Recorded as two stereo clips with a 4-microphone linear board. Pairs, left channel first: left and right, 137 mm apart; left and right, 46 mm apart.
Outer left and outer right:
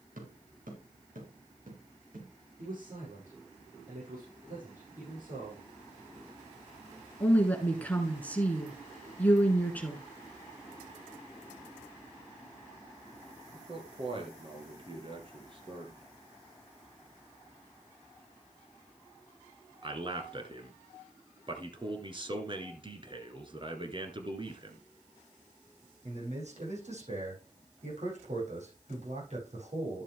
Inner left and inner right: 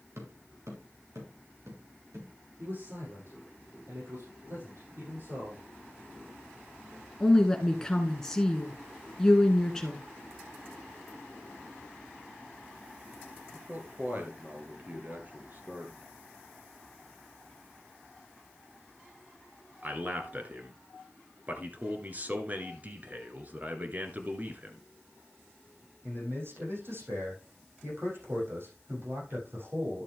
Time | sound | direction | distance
0.2 | footsteps | 80° right | 4 m
2.6 | a man speaking | 70° right (ahead or behind) | 6 m
7.2 | a woman speaking | 10° left (ahead or behind) | 1.5 m
13.5 | a man speaking | 40° right (ahead or behind) | 2.5 m
19.8 | a man speaking | 35° right (ahead or behind) | 1.7 m
26.0 | a man speaking | 55° right (ahead or behind) | 7.5 m